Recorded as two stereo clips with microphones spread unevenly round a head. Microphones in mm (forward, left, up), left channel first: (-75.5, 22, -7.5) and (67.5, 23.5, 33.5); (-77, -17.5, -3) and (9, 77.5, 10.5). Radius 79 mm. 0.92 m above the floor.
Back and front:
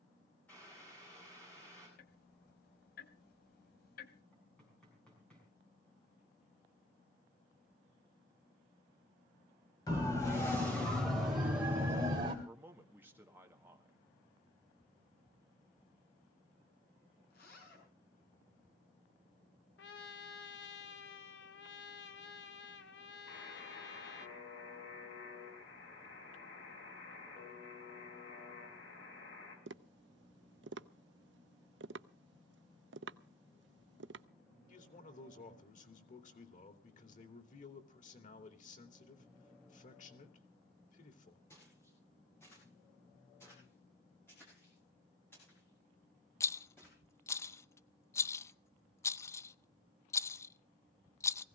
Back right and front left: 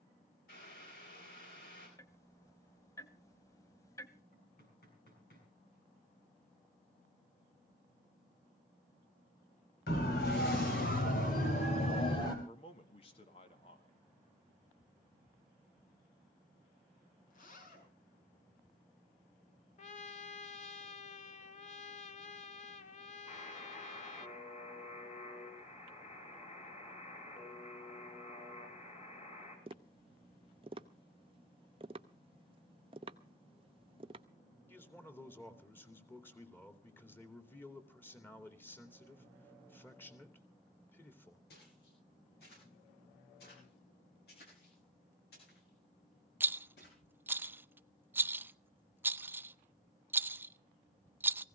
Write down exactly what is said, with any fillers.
One of those authors whose books we love because they reveal a personality sensitive, affectionate, pitiful.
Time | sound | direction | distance
0.5 | boiling | 100° right | 8.5 m
2.0 | ticking | 165° left | 1.0 m
4.3 | knocking | 95° right | 6 m
9.9 | a siren | 110° right | 4 m
12.4 | a man speaking | 85° right | 1.7 m
17.3 | a zipper | 145° right | 6.5 m
19.8 | a trumpet | 165° right | 1.5 m
23.3 | a buzzer | 175° right | 5.5 m
29.7 | tapping | 10° right | 0.6 m
34.7 | a man speaking | 155° left | 2.5 m
41.5 | footsteps | 105° right | 9 m
46.4 | a rattle | 125° left | 0.5 m